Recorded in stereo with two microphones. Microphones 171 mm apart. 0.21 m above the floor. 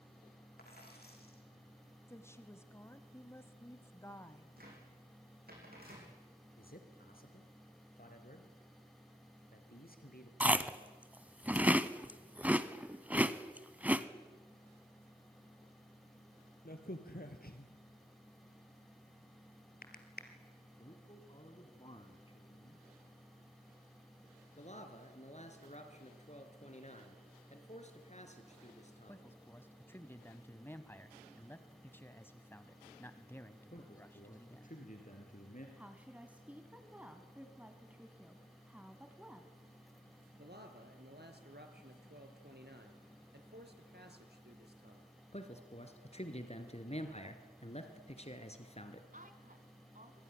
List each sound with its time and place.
0.6 s a dropped coin: 65° left (ahead or behind), 5 m
2.1 s a woman speaking: 15° left (ahead or behind), 1.1 m
4.6 s a cupboard door: 60° right (ahead or behind), 8 m
6.6 s a man speaking: 60° left (ahead or behind), 3.5 m
10.4 s chewing: 10° right (ahead or behind), 1.0 m
16.6 s a crack: 65° left (ahead or behind), 2.5 m
20.8 s a man speaking: 30° left (ahead or behind), 2 m
24.6 s a man speaking: 40° left (ahead or behind), 4 m
29.1 s a man speaking: 15° left (ahead or behind), 1.0 m
33.7 s a man speaking: 50° left (ahead or behind), 4 m
35.8 s a woman speaking: 10° right (ahead or behind), 1.9 m
40.4 s a man speaking: 75° right (ahead or behind), 3 m
45.3 s a man speaking: 40° left (ahead or behind), 2.5 m
49.1 s a woman speaking: 50° right (ahead or behind), 2.5 m